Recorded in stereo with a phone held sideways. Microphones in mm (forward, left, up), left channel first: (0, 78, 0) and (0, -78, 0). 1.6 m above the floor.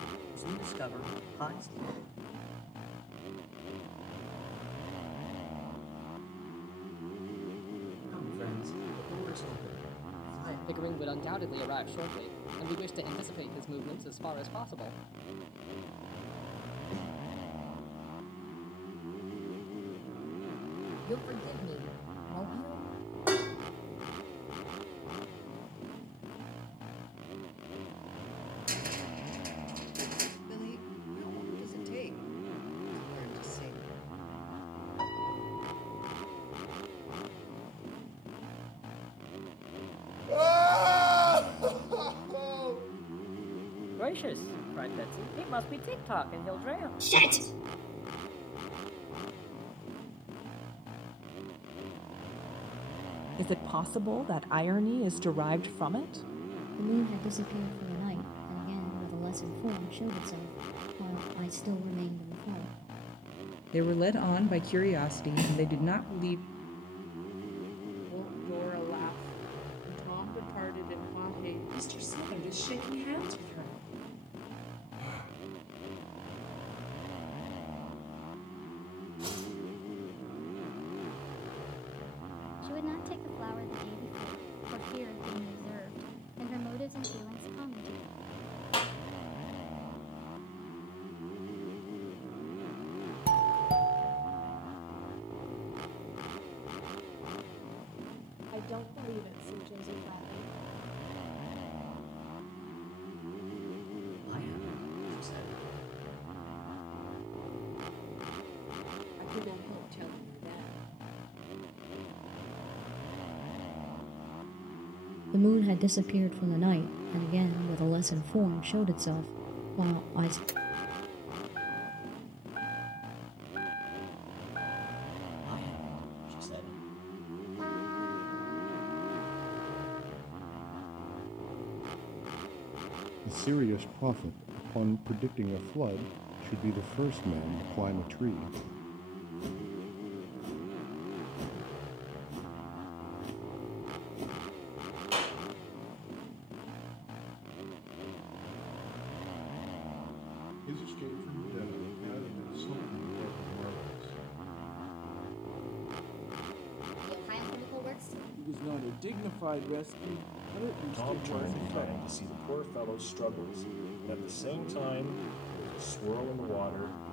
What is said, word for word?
to discover hot steel. Come, friends, the door is open. Pickering would undoubtedly arrive shortly, and we wish to anticipate his movements as far as possible. You'll forgive me, won't you? Billy, how long does it take to learn to sing? Gracious, cried Betsy. It must be TikTok and he'll drown. Shit! Is it possible that irony is derived from it? The moon had disappeared for the night, and again, with a lessened form, showed itself, while I still remained in the form. They were led on by curiosity, and they did not believe. Won't Dora laugh? And Tom departed in hot haste. Mister Southern is shaking hands with her. She would not take the flower the day before, for fear of being observed, and her motives and feelings commented. I don't believe it, Saint Joseph Bradley. I am, she said. I could not help telling her that. The moon had disappeared from the night, and again, with a lessened form, showed itself, while I... I haven't, she said. The serious prophet, upon predicting a flood, should be the first man to climb a tree. His escape from death had been something more than marvelous. The Ohio Chemical Works? It was not a dignified rescue, but at least Tom turned and began to see the poor fellow's struggles, and at the same time, there was a swirl in the water,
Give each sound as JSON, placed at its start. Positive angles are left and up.
{"t": 0.3, "sound": "a man speaking", "side_deg": 15, "distance_m": 3.0}
{"t": 1.8, "sound": "a thud", "side_deg": -25, "distance_m": 4.5}
{"t": 8.1, "sound": "a man speaking", "side_deg": -30, "distance_m": 7.0}
{"t": 10.7, "sound": "a man speaking", "side_deg": 30, "distance_m": 1.1}
{"t": 16.9, "sound": "a snare drum", "side_deg": -20, "distance_m": 2.5}
{"t": 21.1, "sound": "a woman speaking", "side_deg": 25, "distance_m": 4.5}
{"t": 23.3, "sound": "dishes clattering", "side_deg": -10, "distance_m": 3.0}
{"t": 28.7, "sound": "a cupboard door", "side_deg": -65, "distance_m": 0.9}
{"t": 30.5, "sound": "a woman speaking", "side_deg": 65, "distance_m": 1.6}
{"t": 35.0, "sound": "a piano", "side_deg": 30, "distance_m": 2.5}
{"t": 40.3, "sound": "crying", "side_deg": -25, "distance_m": 1.9}
{"t": 44.0, "sound": "a man speaking", "side_deg": 10, "distance_m": 0.9}
{"t": 47.0, "sound": "a shout", "side_deg": 50, "distance_m": 4.5}
{"t": 53.4, "sound": "a woman speaking", "side_deg": -30, "distance_m": 0.7}
{"t": 56.8, "sound": "a woman speaking", "side_deg": -50, "distance_m": 1.8}
{"t": 63.7, "sound": "a woman speaking", "side_deg": 65, "distance_m": 0.7}
{"t": 65.4, "sound": "a snare drum", "side_deg": -60, "distance_m": 3.5}
{"t": 68.1, "sound": "a woman speaking", "side_deg": 65, "distance_m": 1.5}
{"t": 71.7, "sound": "a woman speaking", "side_deg": -75, "distance_m": 4.5}
{"t": 75.0, "sound": "a gasp", "side_deg": -40, "distance_m": 6.5}
{"t": 79.2, "sound": "a whoosh", "side_deg": -35, "distance_m": 2.5}
{"t": 82.6, "sound": "a woman speaking", "side_deg": -10, "distance_m": 1.1}
{"t": 87.0, "sound": "a cowbell", "side_deg": 30, "distance_m": 3.0}
{"t": 88.7, "sound": "a clap", "side_deg": 35, "distance_m": 1.6}
{"t": 93.3, "sound": "a doorbell", "side_deg": -75, "distance_m": 2.5}
{"t": 98.5, "sound": "a woman speaking", "side_deg": -40, "distance_m": 2.5}
{"t": 104.3, "sound": "a man speaking", "side_deg": -85, "distance_m": 5.0}
{"t": 109.2, "sound": "a woman speaking", "side_deg": -65, "distance_m": 2.5}
{"t": 115.3, "sound": "a woman speaking", "side_deg": -55, "distance_m": 0.8}
{"t": 120.5, "sound": "a chime", "side_deg": -75, "distance_m": 0.7}
{"t": 125.5, "sound": "a man speaking", "side_deg": -40, "distance_m": 3.5}
{"t": 127.6, "sound": "a trumpet", "side_deg": -25, "distance_m": 3.5}
{"t": 133.2, "sound": "a man speaking", "side_deg": -55, "distance_m": 0.5}
{"t": 138.5, "sound": "a whoosh", "side_deg": -50, "distance_m": 1.7}
{"t": 145.1, "sound": "a clap", "side_deg": -40, "distance_m": 7.0}
{"t": 150.7, "sound": "a man speaking", "side_deg": -35, "distance_m": 7.0}
{"t": 157.1, "sound": "a woman speaking", "side_deg": -65, "distance_m": 3.5}
{"t": 158.4, "sound": "a woman speaking", "side_deg": -35, "distance_m": 1.1}
{"t": 160.9, "sound": "a man speaking", "side_deg": 50, "distance_m": 2.0}